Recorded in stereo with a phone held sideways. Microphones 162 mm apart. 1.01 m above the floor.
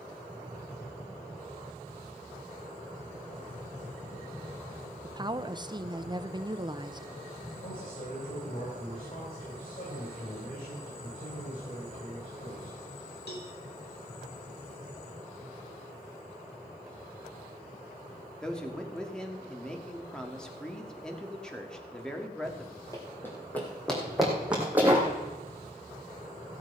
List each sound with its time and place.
5.0 s a woman speaking: 25° right (ahead or behind), 0.6 m
7.6 s a man speaking: 60° left (ahead or behind), 6.5 m
13.3 s a cowbell: 85° left, 2.5 m
18.4 s a man speaking: 5° left (ahead or behind), 1.8 m
22.9 s running footsteps: 20° left (ahead or behind), 3.5 m; by 25.1 s 15° right (ahead or behind), 3.5 m